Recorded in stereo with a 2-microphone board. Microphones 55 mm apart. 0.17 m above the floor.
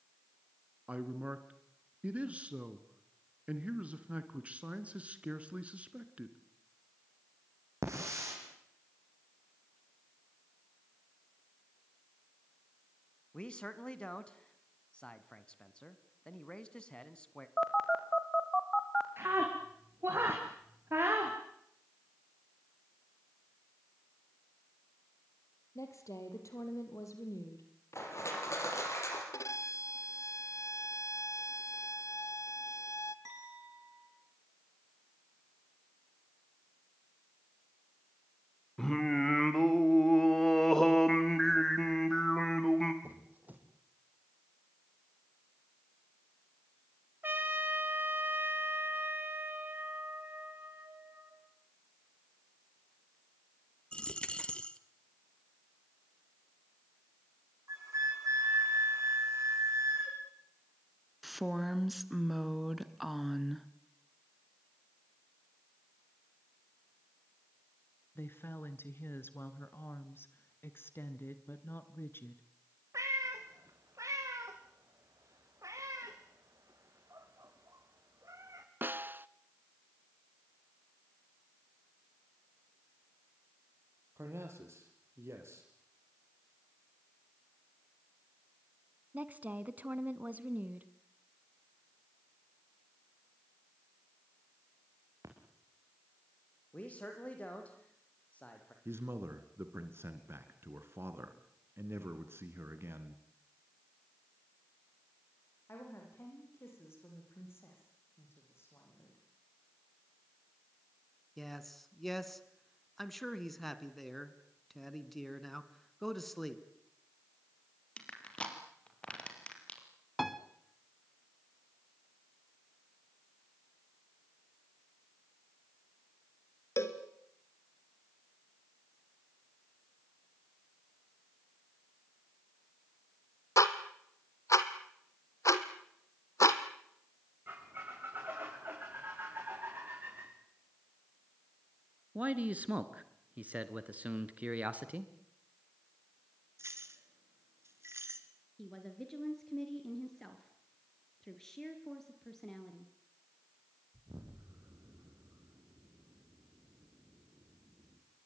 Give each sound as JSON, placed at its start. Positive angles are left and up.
{"t": 0.9, "sound": "a man speaking", "side_deg": -25, "distance_m": 2.5}
{"t": 7.8, "sound": "a hiss", "side_deg": -70, "distance_m": 7.0}
{"t": 13.3, "sound": "a man speaking", "side_deg": 20, "distance_m": 1.7}
{"t": 17.6, "sound": "a phone buzzing", "side_deg": 5, "distance_m": 3.0}
{"t": 19.2, "sound": "a scream", "side_deg": -45, "distance_m": 3.0}
{"t": 25.8, "sound": "a woman speaking", "side_deg": 75, "distance_m": 4.5}
{"t": 27.9, "sound": "crushing", "side_deg": 65, "distance_m": 6.0}
{"t": 29.3, "sound": "a violin", "side_deg": 80, "distance_m": 1.1}
{"t": 33.2, "sound": "a clink", "side_deg": -75, "distance_m": 8.5}
{"t": 38.8, "sound": "singing", "side_deg": 5, "distance_m": 3.0}
{"t": 43.0, "sound": "a squeak", "side_deg": -35, "distance_m": 4.0}
{"t": 47.2, "sound": "a trumpet", "side_deg": -40, "distance_m": 3.5}
{"t": 53.9, "sound": "a dropped coin", "side_deg": 20, "distance_m": 1.1}
{"t": 57.7, "sound": "a flute", "side_deg": -80, "distance_m": 8.0}
{"t": 61.2, "sound": "a woman speaking", "side_deg": 0, "distance_m": 1.6}
{"t": 68.2, "sound": "a woman speaking", "side_deg": 45, "distance_m": 2.0}
{"t": 72.9, "sound": "a cat meowing", "side_deg": -85, "distance_m": 4.0}
{"t": 78.8, "sound": "a snare drum", "side_deg": -40, "distance_m": 0.8}
{"t": 84.2, "sound": "a man speaking", "side_deg": -60, "distance_m": 4.5}
{"t": 89.1, "sound": "a woman speaking", "side_deg": -30, "distance_m": 1.5}
{"t": 95.2, "sound": "a splash", "side_deg": -75, "distance_m": 5.0}
{"t": 96.7, "sound": "a man speaking", "side_deg": 25, "distance_m": 6.0}
{"t": 98.8, "sound": "a man speaking", "side_deg": -50, "distance_m": 2.0}
{"t": 105.7, "sound": "a woman speaking", "side_deg": 50, "distance_m": 10.0}
{"t": 111.4, "sound": "a man speaking", "side_deg": 0, "distance_m": 2.0}
{"t": 118.0, "sound": "crushing", "side_deg": 25, "distance_m": 4.0}
{"t": 120.2, "sound": "a piano", "side_deg": 0, "distance_m": 1.5}
{"t": 126.8, "sound": "a cowbell", "side_deg": 55, "distance_m": 2.5}
{"t": 133.6, "sound": "ticking", "side_deg": 70, "distance_m": 1.7}
{"t": 137.5, "sound": "a squeak", "side_deg": -35, "distance_m": 6.0}
{"t": 142.2, "sound": "a man speaking", "side_deg": -30, "distance_m": 1.8}
{"t": 146.6, "sound": "keys jangling", "side_deg": -55, "distance_m": 1.7}
{"t": 148.6, "sound": "a woman speaking", "side_deg": 10, "distance_m": 2.5}
{"t": 153.9, "sound": "an explosion", "side_deg": -70, "distance_m": 5.0}